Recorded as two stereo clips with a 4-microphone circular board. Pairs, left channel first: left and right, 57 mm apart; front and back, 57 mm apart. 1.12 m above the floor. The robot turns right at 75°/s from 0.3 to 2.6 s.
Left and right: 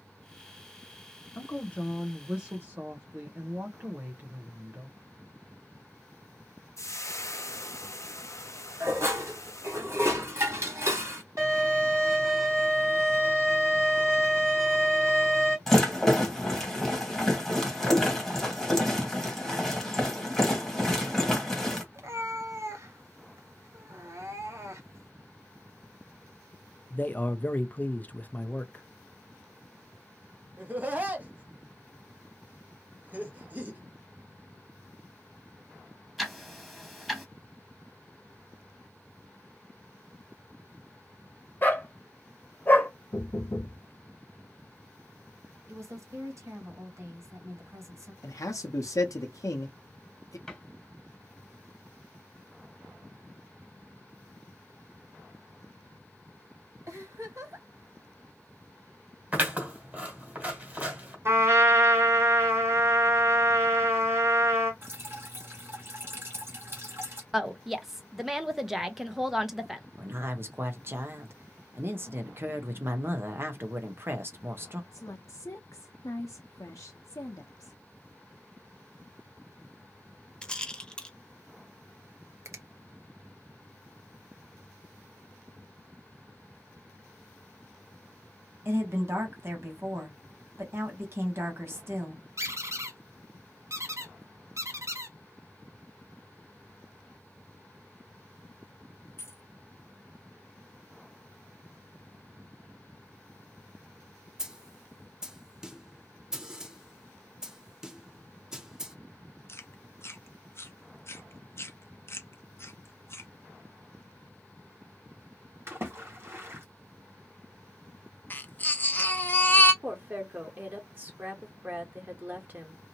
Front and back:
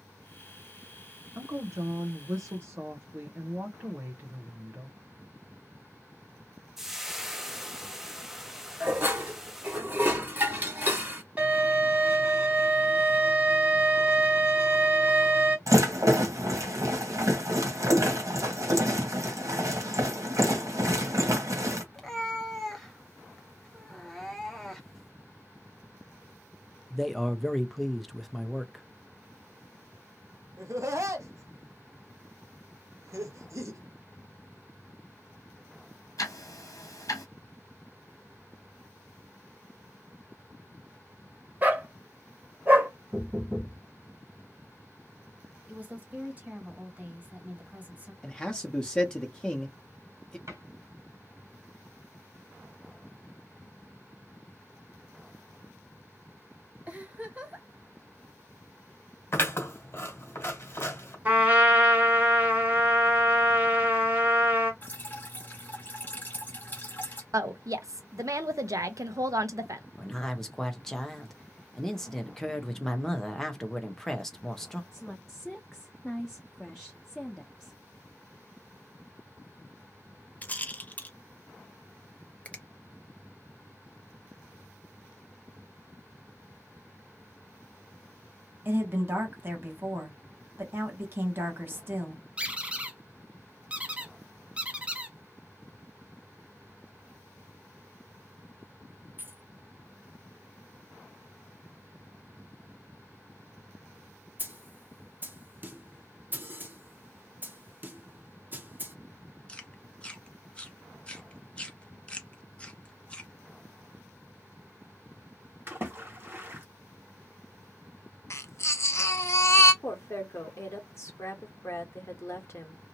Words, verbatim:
Uncle John whistled softly and walked away to the window. They are very pleased with my work. It was those very terrible old days that made the present so... And Hassebu said to the king, it... Oh, yes. The man with the jag can hold on to the fence. When I was quite a child, an incident occurred which my mother afterward impressed more strongly. Select six nice, fresh sand apples. It had been dark there before, but now it became darker still. Poor Ferko ate up the scrap of bread they had left him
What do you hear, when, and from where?
1.4 s a woman speaking: 130° left, 0.6 m; by 5.0 s 135° right, 0.6 m
6.8 s frying: 100° left, 0.6 m
8.8 s dishes clattering: 125° right, 1.6 m
11.4 s a violin: 115° right, 1.9 m
15.7 s a rattle: 175° left, 1.7 m
21.9 s a cat meowing: 85° right, 0.8 m
26.9 s a man speaking: 90° left, 0.6 m
30.6 s laughter: 150° right, 0.9 m
36.2 s ticking: straight ahead, 1.0 m
41.6 s a dog barking: 135° left, 1.2 m
43.1 s knocking: 120° left, 0.9 m
45.7 s a woman speaking: 115° right, 1.8 m
48.2 s a man speaking: 75° left, 0.7 m
50.5 s a cupboard door: 170° left, 1.7 m
56.9 s a giggle: 115° right, 1.7 m
59.3 s scissors: 35° right, 1.5 m
61.2 s a trumpet: 120° right, 1.7 m
64.8 s dripping: 55° right, 1.3 m
67.3 s a woman speaking: 175° right, 0.7 m
70.0 s a woman speaking: 75° right, 0.8 m
74.9 s a woman speaking: 85° left, 0.7 m
80.4 s a rattle: 30° left, 0.5 m
82.5 s a finger snap: 65° right, 0.7 m
88.7 s a woman speaking: 130° right, 1.6 m
92.4 s a squeak: 110° right, 0.7 m
99.2 s keys jangling: 130° left, 0.7 m
104.4 s a snare drum: 160° right, 0.7 m
109.5 s chewing: 65° left, 0.6 m
115.7 s a splash: 130° right, 1.3 m
118.3 s a baby crying: 35° left, 0.6 m
119.8 s a woman speaking: 35° right, 1.1 m